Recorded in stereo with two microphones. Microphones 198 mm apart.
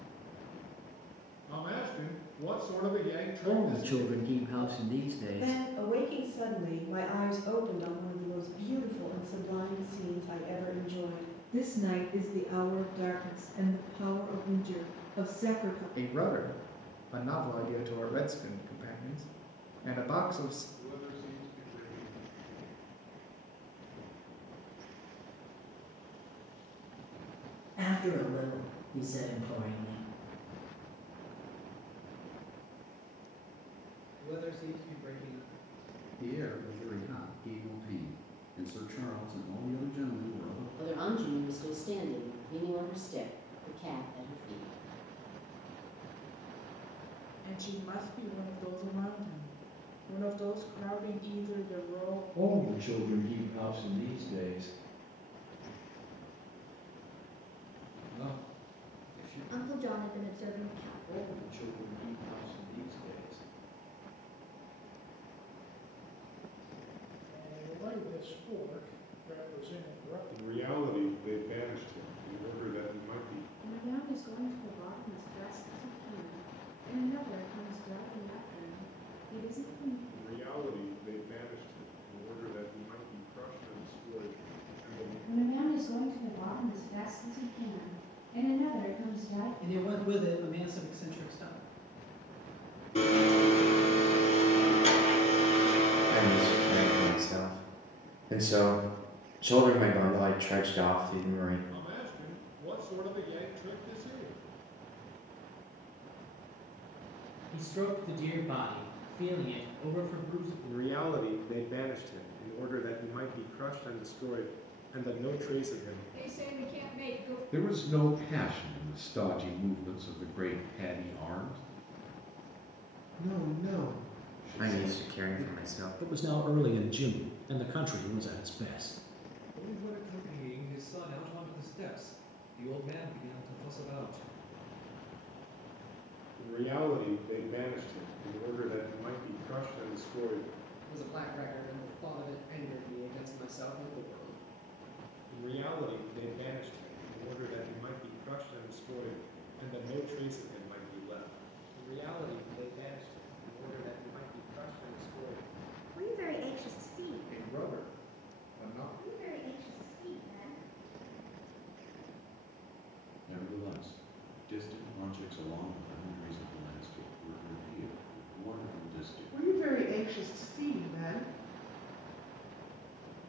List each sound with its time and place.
1.5 s a man speaking: 25° left (ahead or behind), 1.4 m
3.4 s a man speaking: 10° right (ahead or behind), 1.2 m
5.4 s a woman speaking: 40° left (ahead or behind), 4 m
11.5 s a woman speaking: 40° right (ahead or behind), 2 m
15.9 s a man speaking: 20° left (ahead or behind), 1.3 m
20.8 s a man speaking: 5° left (ahead or behind), 4 m
27.8 s a man speaking: 15° left (ahead or behind), 3.5 m
34.2 s a man speaking: 25° right (ahead or behind), 3.5 m
36.2 s a man speaking: 10° left (ahead or behind), 1.4 m
40.8 s a woman speaking: 5° right (ahead or behind), 4 m
47.4 s a woman speaking: 20° left (ahead or behind), 1.3 m
52.4 s a man speaking: 40° right (ahead or behind), 2 m
58.1 s a man speaking: 30° right (ahead or behind), 1.9 m
59.5 s a woman speaking: 40° right (ahead or behind), 1.8 m
61.1 s a man speaking: 50° left (ahead or behind), 3 m
67.3 s a man speaking: centre (ahead or behind), 3.5 m
70.3 s a man speaking: 40° right (ahead or behind), 1.7 m
73.6 s a woman speaking: 15° left (ahead or behind), 1.3 m
80.1 s a man speaking: 10° left (ahead or behind), 2 m
85.3 s a woman speaking: 45° left (ahead or behind), 4 m
89.6 s a man speaking: 10° right (ahead or behind), 3.5 m
93.0 s a blender: 35° left (ahead or behind), 1.2 m
96.1 s a man speaking: 25° right (ahead or behind), 2 m
101.7 s a man speaking: 30° right (ahead or behind), 1.6 m
107.5 s a man speaking: 15° right (ahead or behind), 2.0 m
110.6 s a man speaking: 20° left (ahead or behind), 1.1 m
116.1 s a woman speaking: 35° right (ahead or behind), 2.5 m
117.5 s a man speaking: centre (ahead or behind), 1.3 m
123.2 s a man speaking: 40° right (ahead or behind), 1.7 m
124.6 s a man speaking: 15° right (ahead or behind), 1.2 m
126.0 s a man speaking: 25° right (ahead or behind), 1.1 m
129.6 s a man speaking: 50° left (ahead or behind), 2 m
136.4 s a man speaking: 30° right (ahead or behind), 1.8 m
140.9 s a man speaking: 20° left (ahead or behind), 1.9 m
145.3 s a man speaking: 35° right (ahead or behind), 1.6 m
151.7 s a man speaking: 25° right (ahead or behind), 1.7 m
155.9 s a woman speaking: 15° right (ahead or behind), 1.2 m
157.3 s a man speaking: 50° left (ahead or behind), 2 m
159.0 s a woman speaking: 15° right (ahead or behind), 3.5 m
163.3 s a man speaking: 35° left (ahead or behind), 4 m
169.3 s a woman speaking: 20° left (ahead or behind), 2.5 m